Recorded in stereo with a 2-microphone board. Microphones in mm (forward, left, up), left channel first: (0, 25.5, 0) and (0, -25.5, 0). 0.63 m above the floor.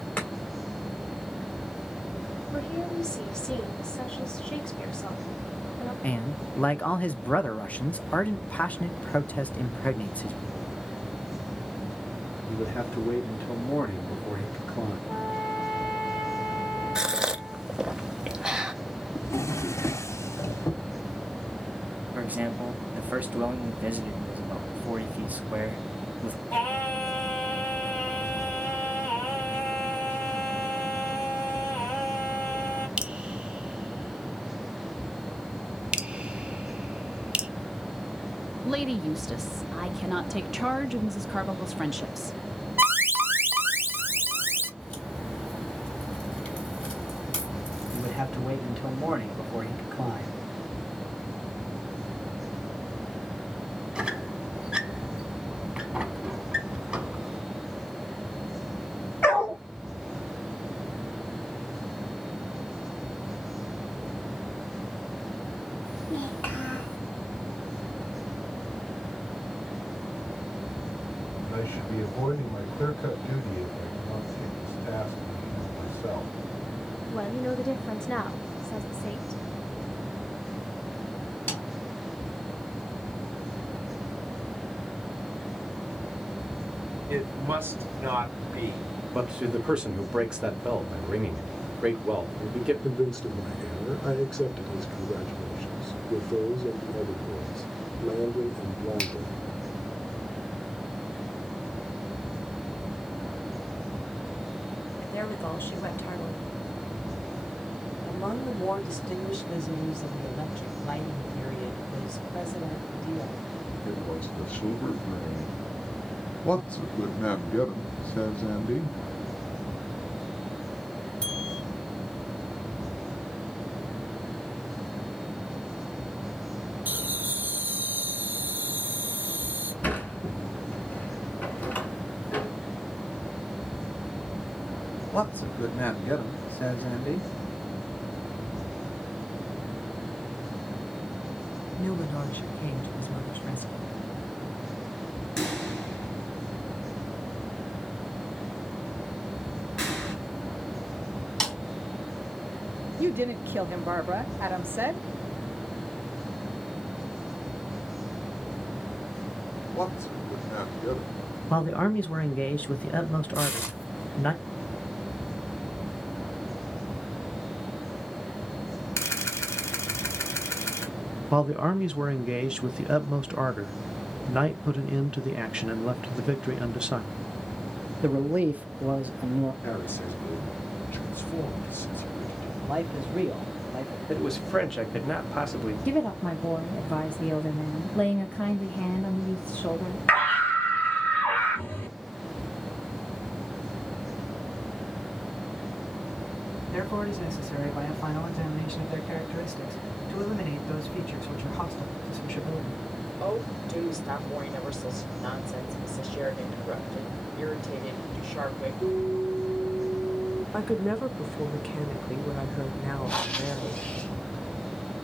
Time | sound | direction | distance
0.2 | chopping | 30° left (ahead or behind) | 3 m
2.5 | a woman speaking | 15° left (ahead or behind) | 1.8 m
6.0 | a man speaking | 30° left (ahead or behind) | 0.6 m
12.5 | a man speaking | 50° left (ahead or behind) | 3.5 m
15.1 | a trumpet | 10° right (ahead or behind) | 1.9 m
16.9 | a gasp | 15° right (ahead or behind) | 0.7 m
19.1 | a drawer | 75° left (ahead or behind) | 0.5 m
22.1 | a man speaking | 30° right (ahead or behind) | 1.0 m
26.5 | singing | 45° left (ahead or behind) | 4 m
33.0 | dripping | 20° right (ahead or behind) | 0.6 m
38.6 | a woman speaking | 5° right (ahead or behind) | 0.6 m
42.8 | an alarm | 45° right (ahead or behind) | 0.7 m
44.8 | a crack | 25° left (ahead or behind) | 4 m
47.9 | a man speaking | 5° left (ahead or behind) | 2 m
54.0 | a squeak | 15° right (ahead or behind) | 1.3 m
59.2 | a dog barking | 40° left (ahead or behind) | 4 m
65.8 | a child speaking | 35° left (ahead or behind) | 2.5 m
71.5 | a man speaking | 50° left (ahead or behind) | 2.5 m
77.1 | a woman speaking | 15° left (ahead or behind) | 0.6 m
81.5 | a snare drum | 40° left (ahead or behind) | 3 m
87.1 | a woman speaking | 45° right (ahead or behind) | 2.5 m
89.1 | a man speaking | 15° right (ahead or behind) | 1.3 m
92.8 | a man speaking | 5° left (ahead or behind) | 2.5 m
99.0 | a finger snap | 20° left (ahead or behind) | 0.7 m
105.0 | a woman speaking | 50° left (ahead or behind) | 1.3 m
108.0 | a woman speaking | 25° left (ahead or behind) | 3.5 m
113.8 | a man speaking | 25° left (ahead or behind) | 1.1 m
116.4 | a man speaking | 25° left (ahead or behind) | 0.7 m
121.2 | a bell | 25° left (ahead or behind) | 3.5 m
126.8 | laughter | 40° right (ahead or behind) | 1.0 m
129.8 | a sliding door | 30° left (ahead or behind) | 1.7 m
135.1 | a man speaking | 35° left (ahead or behind) | 1.4 m
141.8 | a woman speaking | 35° left (ahead or behind) | 0.8 m
145.4 | a pop | 10° left (ahead or behind) | 3 m
151.4 | a snare drum | 10° left (ahead or behind) | 1.9 m
153.0 | a woman speaking | 45° right (ahead or behind) | 0.7 m
159.7 | a man speaking | 60° left (ahead or behind) | 1.6 m
161.5 | a man speaking | 30° left (ahead or behind) | 0.9 m
163.3 | tearing paper | 45° left (ahead or behind) | 4.5 m
169.0 | a camera shutter | 65° left (ahead or behind) | 1.4 m
171.3 | a man speaking | 15° right (ahead or behind) | 0.8 m
178.0 | a man speaking | 30° right (ahead or behind) | 0.7 m
179.6 | a man speaking | 40° left (ahead or behind) | 1.9 m
182.7 | a man speaking | 20° right (ahead or behind) | 1.3 m
184.1 | a man speaking | 5° left (ahead or behind) | 1.0 m
185.8 | a woman speaking | 25° left (ahead or behind) | 0.9 m
190.1 | a scream | 35° left (ahead or behind) | 2.5 m
196.7 | a man speaking | 20° left (ahead or behind) | 3.5 m
203.2 | a woman speaking | 5° right (ahead or behind) | 2.5 m
208.8 | a bell | 15° left (ahead or behind) | 2.5 m
210.5 | a woman speaking | 5° left (ahead or behind) | 0.7 m
213.1 | breathing | 20° left (ahead or behind) | 1.0 m